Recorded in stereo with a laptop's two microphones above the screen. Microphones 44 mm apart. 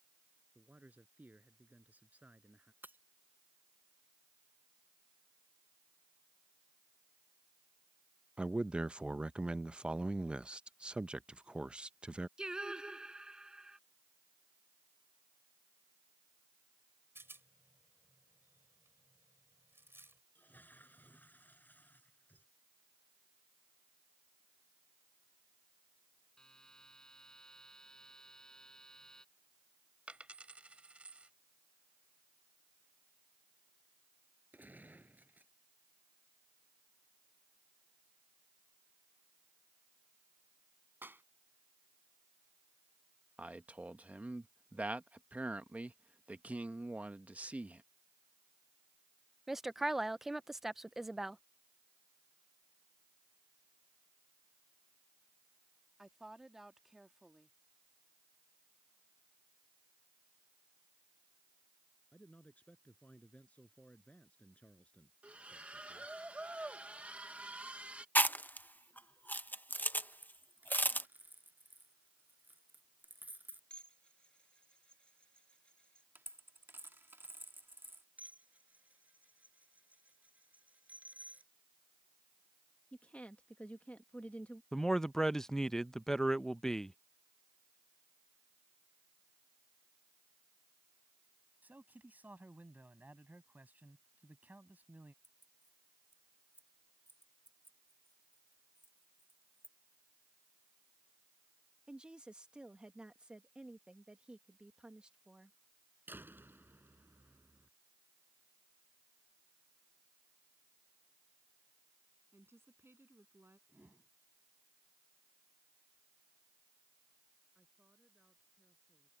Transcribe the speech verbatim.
The waters of fear had begun to subside in the house. I would therefore recommend the following list, subject of course to ver- I told him that apparently the king wanted to see him. Mister Carlyle came up the steps with Isabel. I thought it out carefully. I did not expect to find events so far advanced in Charleston. You can't, because you can't put it into... The more the bread is kneaded, the better it will be. So Kitty sought her window and added her question to the countless million... And Jesus still had not said anything that he could be punished for. Anticipated with life. I thought it out carefully.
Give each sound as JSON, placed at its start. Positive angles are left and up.
{"t": 0.6, "sound": "a man speaking", "side_deg": -40}
{"t": 2.8, "sound": "breaking glass", "side_deg": -45}
{"t": 8.4, "sound": "a man speaking", "side_deg": -25}
{"t": 12.4, "sound": "singing", "side_deg": -20}
{"t": 17.1, "sound": "a rattle", "side_deg": -65}
{"t": 20.4, "sound": "a toilet flushing", "side_deg": 45}
{"t": 26.4, "sound": "a buzzer", "side_deg": 15}
{"t": 30.1, "sound": "a dropped coin", "side_deg": -30}
{"t": 34.5, "sound": "a gunshot", "side_deg": -40}
{"t": 41.0, "sound": "a clap", "side_deg": -55}
{"t": 43.4, "sound": "a man speaking", "side_deg": -35}
{"t": 49.5, "sound": "a woman speaking", "side_deg": -5}
{"t": 56.0, "sound": "a woman speaking", "side_deg": -10}
{"t": 62.1, "sound": "a man speaking", "side_deg": 30}
{"t": 65.2, "sound": "a splash", "side_deg": -30}
{"t": 68.2, "sound": "chewing", "side_deg": 45}
{"t": 70.1, "sound": "a dropped coin", "side_deg": -40}
{"t": 73.7, "sound": "dishes clattering", "side_deg": 20}
{"t": 76.2, "sound": "a dropped coin", "side_deg": -60}
{"t": 78.2, "sound": "dishes clattering", "side_deg": -35}
{"t": 82.9, "sound": "a woman speaking", "side_deg": 30}
{"t": 84.7, "sound": "a man speaking", "side_deg": 10}
{"t": 91.6, "sound": "a man speaking", "side_deg": -45}
{"t": 95.2, "sound": "keys jangling", "side_deg": 65}
{"t": 101.9, "sound": "a woman speaking", "side_deg": -20}
{"t": 106.1, "sound": "a door slam", "side_deg": -55}
{"t": 112.3, "sound": "a woman speaking", "side_deg": -70}
{"t": 113.7, "sound": "a whoosh", "side_deg": -45}
{"t": 117.5, "sound": "a woman speaking", "side_deg": -25}